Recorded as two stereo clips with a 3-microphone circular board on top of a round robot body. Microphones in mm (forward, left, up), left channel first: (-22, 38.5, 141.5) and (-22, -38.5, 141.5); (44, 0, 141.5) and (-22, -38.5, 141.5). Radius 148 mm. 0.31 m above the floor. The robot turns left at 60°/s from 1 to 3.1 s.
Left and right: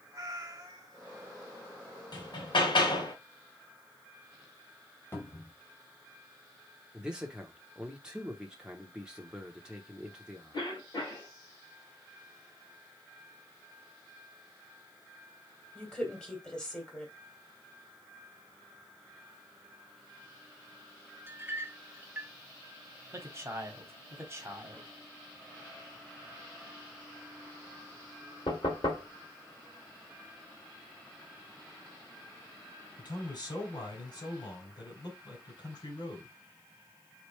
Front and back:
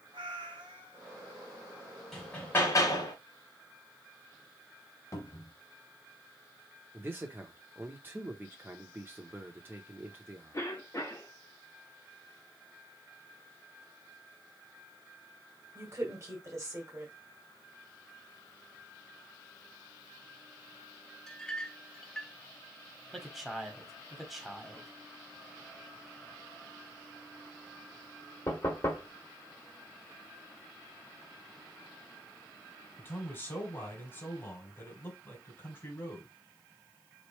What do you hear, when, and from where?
0.1 s a cat meowing: 135° right, 1.9 m
2.1 s hammering: 120° left, 1.5 m; by 3.1 s 60° left, 1.5 m
5.1 s a cupboard door: 40° left, 1.7 m
6.9 s a man speaking: 160° right, 1.1 m
10.5 s a cough: 75° left, 2 m
15.8 s a woman speaking: 165° left, 2.5 m
21.3 s a clink: 45° right, 0.9 m
23.1 s a man speaking: 60° right, 1.5 m
28.5 s knocking: 80° left, 2.0 m
33.0 s a man speaking: 85° left, 2.5 m